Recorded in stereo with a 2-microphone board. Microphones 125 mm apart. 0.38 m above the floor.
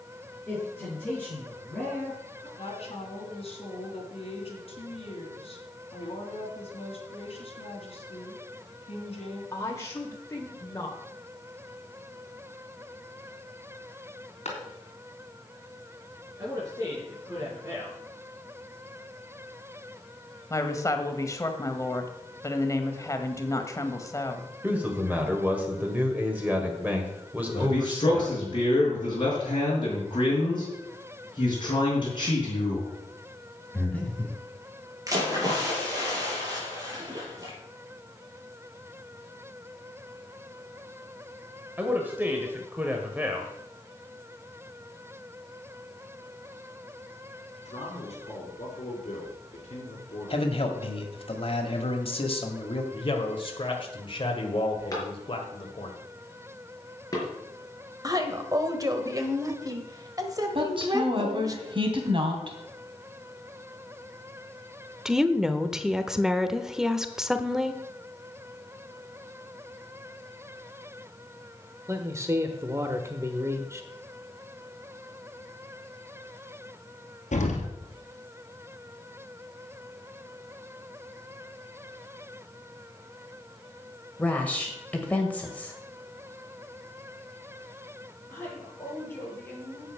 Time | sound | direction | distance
0.5 | a man speaking | 5° left (ahead or behind) | 6.5 m
2.6 | a woman speaking | 50° left (ahead or behind) | 3.5 m
9.5 | a woman speaking | 25° left (ahead or behind) | 1.3 m
14.4 | a clap | 55° left (ahead or behind) | 3.5 m
16.4 | a man speaking | 20° right (ahead or behind) | 5.5 m
20.5 | a woman speaking | 25° left (ahead or behind) | 1.5 m
24.6 | a man speaking | 15° right (ahead or behind) | 1.8 m
27.5 | a man speaking | 40° left (ahead or behind) | 5 m
33.7 | breathing | 15° left (ahead or behind) | 3 m
35.1 | a splash | 30° right (ahead or behind) | 6 m
41.8 | a man speaking | 15° right (ahead or behind) | 1.3 m
47.6 | a man speaking | 50° left (ahead or behind) | 4.5 m
50.3 | a man speaking | 50° left (ahead or behind) | 1.7 m
52.9 | a man speaking | 45° left (ahead or behind) | 1.6 m
54.9 | a clap | 30° left (ahead or behind) | 5 m
58.0 | a woman speaking | 30° right (ahead or behind) | 1.7 m
60.5 | a woman speaking | 45° right (ahead or behind) | 2.5 m
65.0 | a woman speaking | 5° right (ahead or behind) | 0.8 m
71.9 | a man speaking | 20° right (ahead or behind) | 1.0 m
77.3 | an explosion | 70° left (ahead or behind) | 2.5 m
84.2 | a woman speaking | 10° left (ahead or behind) | 1.6 m
88.3 | a woman speaking | 20° left (ahead or behind) | 7 m